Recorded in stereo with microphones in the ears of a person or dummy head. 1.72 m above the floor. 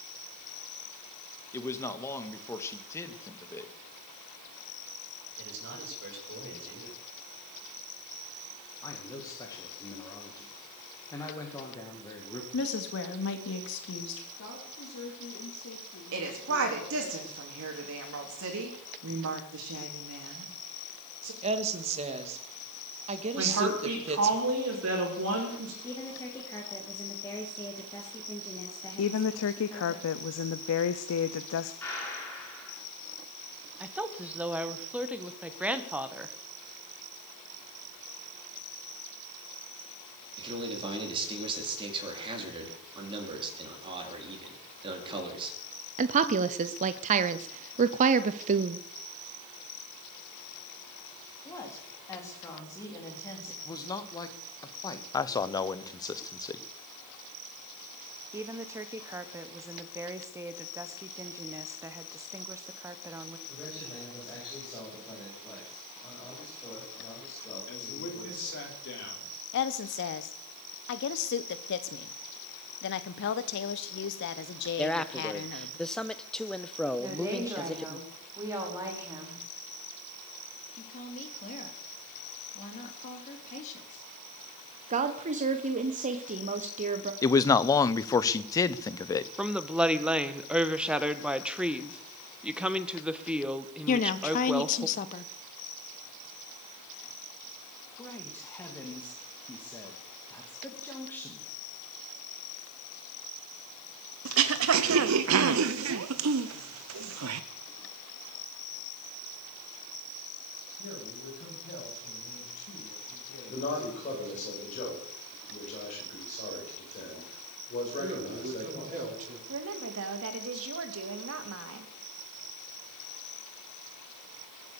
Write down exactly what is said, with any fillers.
It was not long before she did think of it. It is not his first voyage, either. I am no specialist in mineralogy, and I went on down very ruthlessly. Missus Ware might be excused. God preserve you in safety. It is quite a distance from here to the Emerald City, remarked the Shaggy Man. So Edison says, I get a My suit that fits. Calmly is that of one. Even the turkey carpet was in the very stage of dusty dinginess. That Even the turkey carpet was in the very stage of dust. I felt as though I were flirting with my grandfather. You can only define and distinguish that stakes were hazarded on numbers and on odd or even, and on colors. And populaces, like tyrants, require buffoon. What? Asked Franzi in intensity. It was not like a fight. I saw no inconsistency. Even the turkey carpet was in the very stage of dusky dinginess that had distinguished the carpet on which the wretched man was actually celebrated twice. On August fourth and August twelfth. As the witness sat down, Edison says, I get a suit that fits me. Then I compel the tailors to use that as a jade pattern. The summit to and fro, no moving danger, as if it... We all like him. You call me Clara. Why not call her Patience? God preserve you in safety, most dear brother. It was not long before she did think of it. From the bloody lane, overshadowed by trees, you come into the field in Here which now, try and eat some supper. Great heavens, he said. That's the junction. The naughty cleverness of the joke, which I should be sorry to defend, was recognized and compelled to... Remember, though, that it is your doing, not mine.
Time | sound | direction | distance
1.5 | a man speaking | 15° left (ahead or behind) | 1.6 m
5.4 | a man speaking | 60° right (ahead or behind) | 7 m
8.8 | a man speaking | 20° left (ahead or behind) | 2 m
12.5 | a woman speaking | 65° left (ahead or behind) | 2 m
14.4 | a woman speaking | 70° left (ahead or behind) | 4 m
16.1 | a woman speaking | 70° right (ahead or behind) | 3.5 m
21.4 | a woman speaking | 35° right (ahead or behind) | 1.9 m
23.4 | a woman speaking | 85° right | 4 m
25.8 | a woman speaking | 15° left (ahead or behind) | 2.5 m
29.0 | a woman speaking | 80° left | 0.6 m
31.8 | a gunshot | 20° left (ahead or behind) | 10 m
33.8 | a woman speaking | 5° right (ahead or behind) | 1.2 m
40.4 | a man speaking | 30° right (ahead or behind) | 4.5 m
46.0 | a woman speaking | 45° right (ahead or behind) | 0.6 m
51.5 | a woman speaking | 20° left (ahead or behind) | 3.5 m
53.6 | a man speaking | 20° left (ahead or behind) | 1.4 m
55.1 | a man speaking | 20° left (ahead or behind) | 0.7 m
58.3 | a woman speaking | 10° right (ahead or behind) | 1.1 m
63.5 | a man speaking | 20° left (ahead or behind) | 9 m
67.7 | a man speaking | 65° left (ahead or behind) | 4.5 m
69.5 | a woman speaking | 65° left (ahead or behind) | 1.0 m
74.8 | a man speaking | 5° left (ahead or behind) | 0.9 m
77.0 | a woman speaking | 15° right (ahead or behind) | 3.5 m
80.8 | a woman speaking | 45° left (ahead or behind) | 3.5 m
84.9 | a woman speaking | 40° right (ahead or behind) | 1.3 m
87.2 | a man speaking | 20° left (ahead or behind) | 0.6 m
89.4 | a woman speaking | 5° right (ahead or behind) | 1.2 m
93.9 | a woman speaking | 45° left (ahead or behind) | 1.1 m
98.0 | a man speaking | 15° left (ahead or behind) | 1.7 m
104.2 | throat clearing | 80° right | 0.9 m
110.8 | a man speaking | 50° left (ahead or behind) | 9 m
113.5 | a man speaking | 45° left (ahead or behind) | 6 m
118.0 | a man speaking | 50° right (ahead or behind) | 5.5 m
119.5 | a woman speaking | 80° right | 2 m